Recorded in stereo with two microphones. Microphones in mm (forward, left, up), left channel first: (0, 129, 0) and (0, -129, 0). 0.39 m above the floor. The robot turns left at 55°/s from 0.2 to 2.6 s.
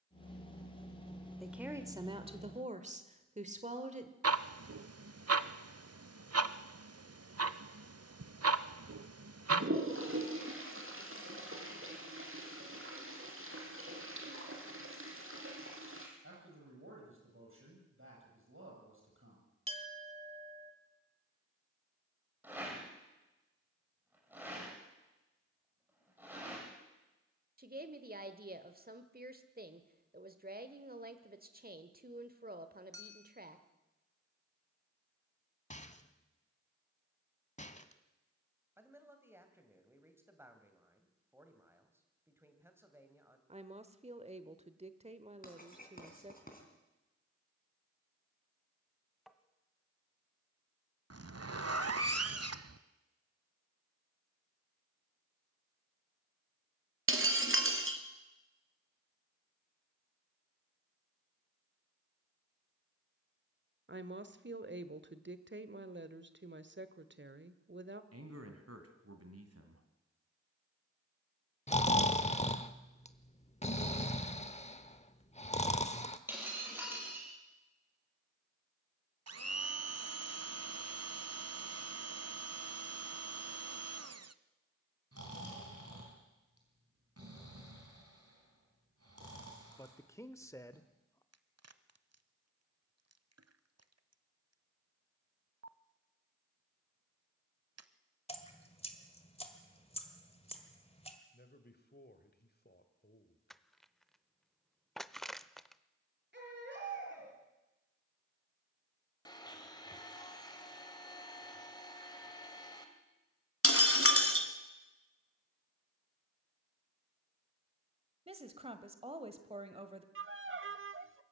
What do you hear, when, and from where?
1.4 s a woman speaking: straight ahead, 1.6 m; by 4.1 s 70° right, 1.6 m
4.2 s ticking: 70° right (ahead or behind), 0.7 m
9.5 s a toilet flushing: 55° right (ahead or behind), 3.5 m
16.2 s a man speaking: 55° right (ahead or behind), 9 m
19.7 s a clink: 25° right (ahead or behind), 2.0 m
22.4 s a rattle: 10° right (ahead or behind), 8 m
27.6 s a woman speaking: 35° right (ahead or behind), 1.3 m
32.9 s a clink: 15° left (ahead or behind), 2.5 m
35.7 s a rattle: 30° left (ahead or behind), 1.0 m
38.8 s a man speaking: 10° right (ahead or behind), 2.5 m
43.5 s a woman speaking: 25° right (ahead or behind), 1.1 m
45.4 s writing: 35° left (ahead or behind), 3.5 m
49.3 s tapping: centre (ahead or behind), 1.3 m
51.1 s a zipper: 70° right (ahead or behind), 0.8 m
57.1 s breaking glass: 55° right (ahead or behind), 1.7 m
63.9 s a woman speaking: 45° right (ahead or behind), 1.1 m
68.1 s a man speaking: 75° right (ahead or behind), 2.5 m
71.7 s snoring: 25° left (ahead or behind), 0.9 m
76.3 s breaking glass: 10° right (ahead or behind), 5 m
79.3 s a blender: 75° right (ahead or behind), 0.6 m
85.1 s snoring: 70° right (ahead or behind), 4.5 m
89.8 s a man speaking: 10° left (ahead or behind), 0.8 m
91.3 s a crack: 75° right (ahead or behind), 0.8 m
98.3 s dripping: 25° left (ahead or behind), 1.8 m
101.3 s a man speaking: 40° left (ahead or behind), 1.8 m
103.5 s crushing: centre (ahead or behind), 0.6 m
106.3 s a baby crying: 45° right (ahead or behind), 6 m
109.2 s a blender: 15° left (ahead or behind), 2.0 m
113.6 s breaking glass: 60° left (ahead or behind), 1.7 m
118.3 s a woman speaking: 25° right (ahead or behind), 1.5 m
120.2 s a violin: 55° right (ahead or behind), 0.6 m